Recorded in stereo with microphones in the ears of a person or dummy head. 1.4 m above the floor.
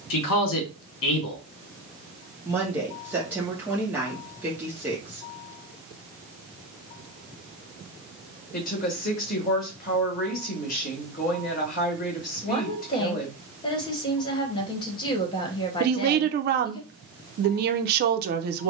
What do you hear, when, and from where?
0.1 s a man speaking: 80° left, 1.5 m
2.5 s a woman speaking: 10° right (ahead or behind), 0.8 m
8.5 s a woman speaking: 45° left (ahead or behind), 1.3 m
12.4 s a woman speaking: 25° left (ahead or behind), 1.1 m
15.8 s a woman speaking: 55° right (ahead or behind), 0.6 m